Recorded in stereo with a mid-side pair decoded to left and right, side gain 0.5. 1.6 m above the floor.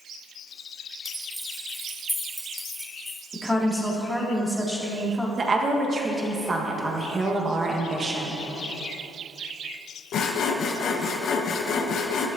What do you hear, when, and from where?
1.1 s keys jangling: 20° right, 1.6 m; by 3.2 s 15° left, 2 m
3.3 s a woman speaking: 5° left, 1.8 m
5.4 s a woman speaking: 35° right, 1.4 m
10.1 s sawing: 60° left, 0.8 m